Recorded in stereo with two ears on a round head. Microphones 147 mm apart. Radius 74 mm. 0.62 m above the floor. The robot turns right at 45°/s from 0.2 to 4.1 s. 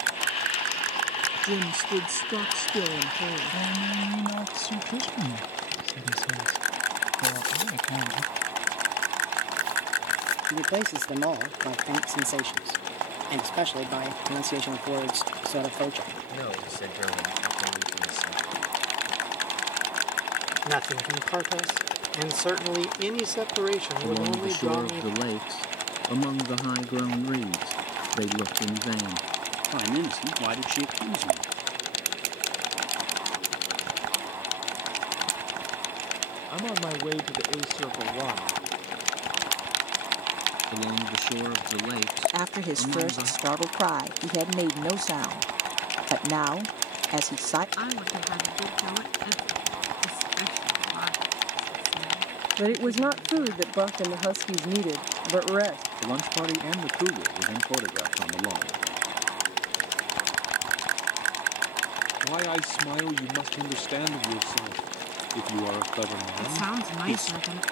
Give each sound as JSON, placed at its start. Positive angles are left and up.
{"t": 1.4, "sound": "a woman speaking", "azimuth_deg": -45}
{"t": 3.5, "sound": "a woman speaking", "side_deg": 65}
{"t": 7.2, "sound": "chewing", "side_deg": 35}
{"t": 10.5, "sound": "a man speaking", "side_deg": -35}
{"t": 16.3, "sound": "a man speaking", "side_deg": 70}
{"t": 20.6, "sound": "a man speaking", "side_deg": -5}
{"t": 24.0, "sound": "a man speaking", "side_deg": 25}
{"t": 29.7, "sound": "a man speaking", "side_deg": -45}
{"t": 36.5, "sound": "a man speaking", "side_deg": 0}
{"t": 40.7, "sound": "a man speaking", "side_deg": -70}
{"t": 42.3, "sound": "a woman speaking", "side_deg": -20}
{"t": 47.8, "sound": "a woman speaking", "side_deg": 80}
{"t": 52.6, "sound": "a woman speaking", "side_deg": -20}
{"t": 56.0, "sound": "a man speaking", "side_deg": -15}
{"t": 62.2, "sound": "a man speaking", "side_deg": 35}
{"t": 66.4, "sound": "a woman speaking", "side_deg": 5}